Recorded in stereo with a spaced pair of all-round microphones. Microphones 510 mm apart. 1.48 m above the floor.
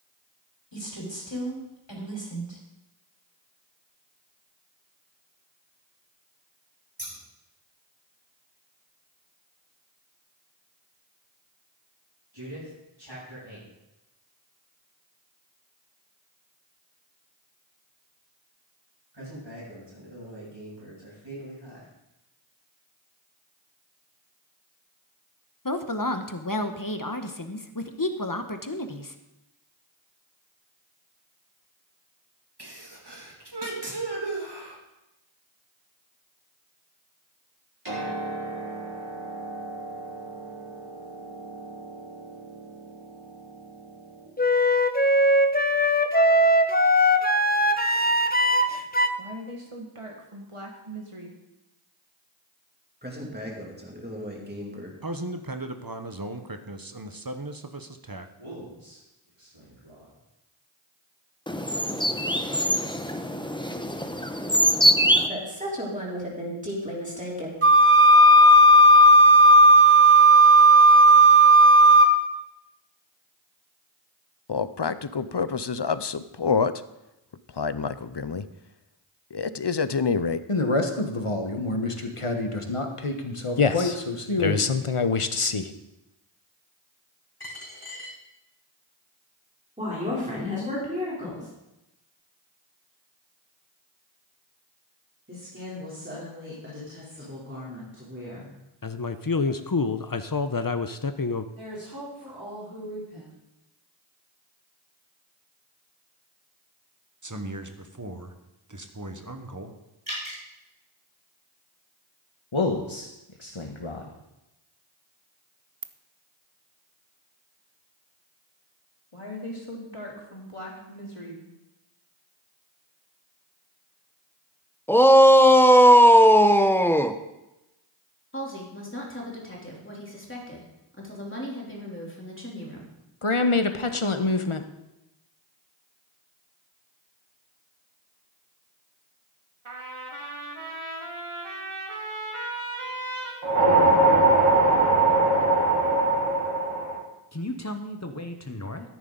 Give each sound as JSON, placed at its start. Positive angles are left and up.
{"t": 0.7, "sound": "a woman speaking", "side_deg": 55, "distance_m": 4.0}
{"t": 7.0, "sound": "scissors", "side_deg": -50, "distance_m": 5.5}
{"t": 12.3, "sound": "a man speaking", "side_deg": -50, "distance_m": 8.0}
{"t": 19.1, "sound": "a man speaking", "side_deg": -50, "distance_m": 7.5}
{"t": 25.6, "sound": "a woman speaking", "side_deg": 40, "distance_m": 1.0}
{"t": 32.6, "sound": "a sneeze", "side_deg": -50, "distance_m": 2.5}
{"t": 37.9, "sound": "a piano", "side_deg": -60, "distance_m": 4.5}
{"t": 44.4, "sound": "a flute", "side_deg": 20, "distance_m": 0.7}
{"t": 49.2, "sound": "a woman speaking", "side_deg": -75, "distance_m": 1.8}
{"t": 53.0, "sound": "a man speaking", "side_deg": -20, "distance_m": 2.5}
{"t": 55.0, "sound": "a man speaking", "side_deg": -40, "distance_m": 1.0}
{"t": 58.4, "sound": "a man speaking", "side_deg": -75, "distance_m": 4.5}
{"t": 61.5, "sound": "a bird", "side_deg": 10, "distance_m": 0.7}
{"t": 65.3, "sound": "a woman speaking", "side_deg": -15, "distance_m": 3.5}
{"t": 67.6, "sound": "a flute", "side_deg": -75, "distance_m": 1.2}
{"t": 74.5, "sound": "a man speaking", "side_deg": 55, "distance_m": 0.6}
{"t": 80.5, "sound": "a man speaking", "side_deg": 80, "distance_m": 1.3}
{"t": 83.6, "sound": "a man speaking", "side_deg": 75, "distance_m": 0.8}
{"t": 87.4, "sound": "a dropped coin", "side_deg": 50, "distance_m": 4.0}
{"t": 89.8, "sound": "a woman speaking", "side_deg": -15, "distance_m": 3.5}
{"t": 95.3, "sound": "a woman speaking", "side_deg": -20, "distance_m": 3.5}
{"t": 98.8, "sound": "a man speaking", "side_deg": 40, "distance_m": 0.5}
{"t": 101.5, "sound": "a woman speaking", "side_deg": -45, "distance_m": 5.0}
{"t": 107.2, "sound": "a man speaking", "side_deg": -35, "distance_m": 1.1}
{"t": 110.1, "sound": "dripping", "side_deg": -40, "distance_m": 5.0}
{"t": 112.5, "sound": "a man speaking", "side_deg": 65, "distance_m": 1.1}
{"t": 115.8, "sound": "a ringtone", "side_deg": -40, "distance_m": 0.6}
{"t": 119.1, "sound": "a woman speaking", "side_deg": 80, "distance_m": 3.0}
{"t": 124.9, "sound": "a shout", "side_deg": 5, "distance_m": 0.8}
{"t": 128.3, "sound": "a woman speaking", "side_deg": 25, "distance_m": 3.0}
{"t": 133.2, "sound": "a woman speaking", "side_deg": 70, "distance_m": 1.0}
{"t": 139.7, "sound": "a trumpet", "side_deg": -70, "distance_m": 1.9}
{"t": 143.4, "sound": "a whoosh", "side_deg": -55, "distance_m": 5.0}
{"t": 147.3, "sound": "a man speaking", "side_deg": 30, "distance_m": 0.8}